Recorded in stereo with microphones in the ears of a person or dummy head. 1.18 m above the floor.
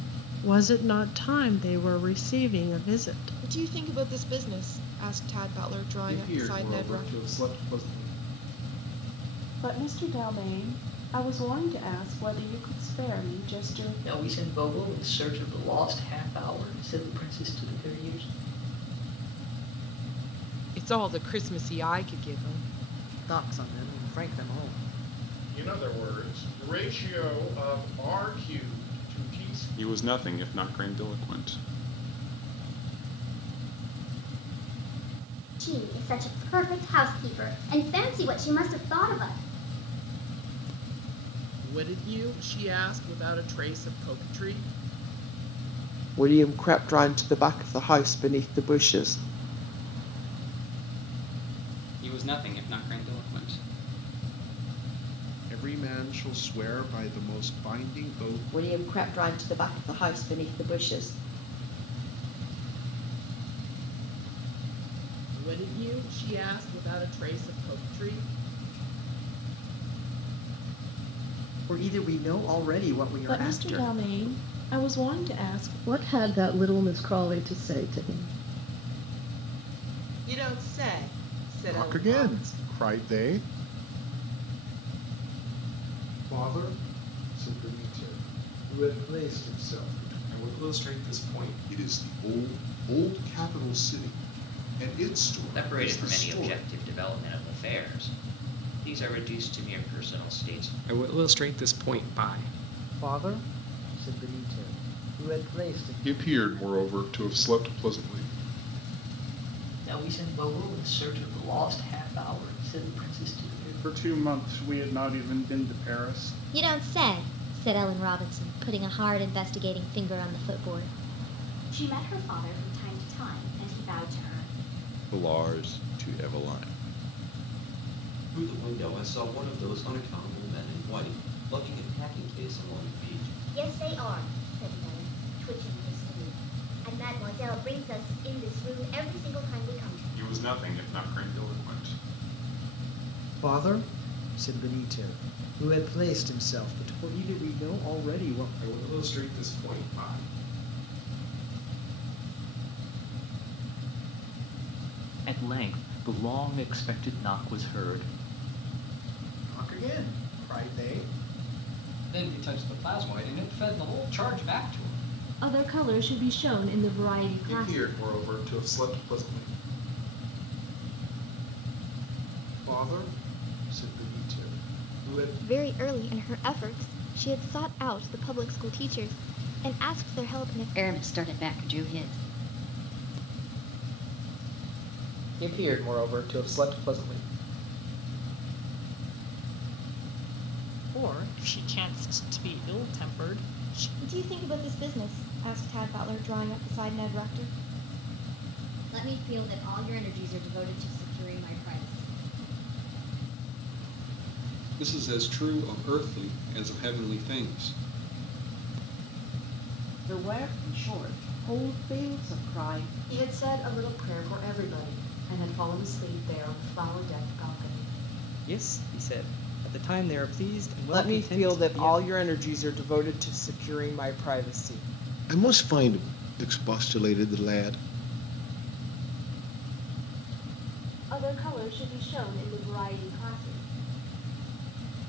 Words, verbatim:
Was it not time they were receiving a visit? What do you think about this business? Asked Tad Butler, drawing up beside Ned Rector. But Mister Dalmain, I was wanting to ask whether you could spare me just during... Now we sent Bobo in search of the lost half hour, said the princess to the couriers. It's all the Christmassy eye could give them. Docs on them and frank them home. In other words, the ratio of R cubed to T squared. He was nothing if not grandiloquent. She is such a perfect housekeeper, and fancy what she must have thought of us. Would you? She asked without a trace of coquetry. William crept round to the back of the house beneath the bushes. He was nothing if not grandiloquent. Every man shall swear by the most binding oath. William crept round to the back of the house beneath the bushes. Would you? She asked without a trace of coquetry. Or either we know already what we are but after. But Mister Dalmain, I was wanting to ask, what had that little Miss Crawley to say to him? You don't say, said Talk again, Thomas. Cried they. Father, said Benito, who had placed himself. I will illustrate this point. It is the old, old capital city, and its story separated from any story. Objective development of affairs. These are reduced to mere personal states. I will illustrate this point by... Father, said Benito, who had placed it. He appeared, moreover, to have slept pleasantly. Now we sent Bobo in search of the lost half hour, said the princess to the... For two months we had not even been to Paris. You don't say, said Ellen Robinson, putting a hard investigating finger on the footboard. She met her father from time to time, and he bowed to her. Villars to Eveline. Through the window, I saw one of those unaccountable men in white, lugging a packing case along the beach. Yes, they are, said another, twitching her sleeve. And Mademoiselle brings us in this room every single time we come. He was nothing if not grandiloquent. Father, said Benito, who had placed himself between... Or either we know already what... I will illustrate this point by... At length, the long-expected knock was heard. Knock again, cried they. Then he touched the plasmoid, and it fed the whole charge back to him. Other colors should be shown in the variety class. He appeared, moreover, to have slept pleasantly. Father, said Benito, who had... Very early in her efforts, she had sought out the public school teachers and asked their help in... Aramis started back and drew his. He appeared, moreover, to have slept pleasantly. Or, if she chanced to be ill-tempered, she... What do you think about this business? Asked Tad Butler, drawing up beside Ned Rector. Let me feel that all your energies are devoted to securing my privacy. This is as true of earthly as of heavenly things. The word, in short, whole fields of crime. He had said a little prayer for everybody, and had fallen asleep there on the flower-decked balcony. Yes, he said. At the time they are pleased and well Let me feel that all your energies are devoted to securing my privacy. I must find him, expostulated the lad. Other colors should be shown in the variety classes.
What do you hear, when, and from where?
0.4 s a woman speaking: 70° left (ahead or behind), 0.6 m
3.4 s a woman speaking: 25° right (ahead or behind), 0.9 m
6.1 s a man speaking: 75° left (ahead or behind), 1.8 m
9.6 s a woman speaking: 25° left (ahead or behind), 2 m
14.1 s a man speaking: 65° left (ahead or behind), 6.5 m
20.8 s a woman speaking: 5° left (ahead or behind), 0.6 m
23.3 s a man speaking: 50° left (ahead or behind), 1.0 m
25.5 s a man speaking: 50° left (ahead or behind), 5.5 m
29.8 s a man speaking: 20° left (ahead or behind), 0.8 m
35.6 s a woman speaking: 55° left (ahead or behind), 3.5 m
41.6 s a woman speaking: 60° right (ahead or behind), 0.9 m
46.2 s a woman speaking: 10° left (ahead or behind), 0.7 m
52.0 s a man speaking: 30° left (ahead or behind), 3.5 m
55.5 s a man speaking: 45° left (ahead or behind), 1.2 m
58.5 s a woman speaking: 35° left (ahead or behind), 2 m
65.4 s a woman speaking: 60° right (ahead or behind), 1.1 m
71.7 s a man speaking: 70° left (ahead or behind), 1.7 m
73.3 s a woman speaking: 30° left (ahead or behind), 2 m
75.9 s a woman speaking: 15° right (ahead or behind), 1.0 m
80.3 s a woman speaking: 55° right (ahead or behind), 3 m
81.7 s a man speaking: 65° right (ahead or behind), 0.6 m
86.3 s a man speaking: 45° left (ahead or behind), 3.5 m
90.3 s a man speaking: 75° left (ahead or behind), 7.5 m
91.7 s a man speaking: 70° left (ahead or behind), 3 m
95.5 s a man speaking: 60° left (ahead or behind), 3.5 m
100.9 s a man speaking: 55° right (ahead or behind), 0.9 m
103.0 s a man speaking: 10° right (ahead or behind), 1.5 m
106.0 s a man speaking: centre (ahead or behind), 1.9 m
109.9 s a man speaking: 40° left (ahead or behind), 7 m
113.8 s a man speaking: 20° right (ahead or behind), 2.5 m
116.5 s a woman speaking: 25° right (ahead or behind), 1.2 m
121.7 s a woman speaking: 60° left (ahead or behind), 4.5 m
125.1 s a man speaking: 45° left (ahead or behind), 0.7 m
128.3 s a man speaking: 60° left (ahead or behind), 6.5 m
133.5 s a woman speaking: 5° right (ahead or behind), 4 m
140.1 s a man speaking: 85° left, 6 m
143.4 s a man speaking: 70° left (ahead or behind), 1.7 m
147.0 s a man speaking: 30° left (ahead or behind), 1.3 m
148.6 s a man speaking: 70° left (ahead or behind), 4.5 m
155.3 s a man speaking: 30° left (ahead or behind), 1.4 m
159.5 s a man speaking: 65° left (ahead or behind), 4.5 m
162.1 s a man speaking: 55° left (ahead or behind), 5.5 m
165.4 s a woman speaking: 65° right (ahead or behind), 1.4 m
167.5 s a man speaking: 85° left, 4 m
172.7 s a man speaking: 70° right (ahead or behind), 3 m
175.4 s a woman speaking: 10° left (ahead or behind), 0.7 m
180.8 s a woman speaking: 5° left (ahead or behind), 1.8 m
185.4 s a man speaking: 25° right (ahead or behind), 2.0 m
190.9 s a woman speaking: 75° left (ahead or behind), 1.1 m
194.0 s a woman speaking: 25° right (ahead or behind), 1.5 m
198.9 s a woman speaking: 55° right (ahead or behind), 2 m
204.8 s a man speaking: 35° right (ahead or behind), 3 m
210.1 s a woman speaking: 10° left (ahead or behind), 2.5 m
213.1 s a woman speaking: 80° left, 4.5 m
218.5 s a man speaking: 40° left (ahead or behind), 0.8 m
220.9 s a woman speaking: 10° left (ahead or behind), 0.9 m
225.3 s a man speaking: 45° left (ahead or behind), 0.9 m
231.1 s a woman speaking: 15° left (ahead or behind), 3.5 m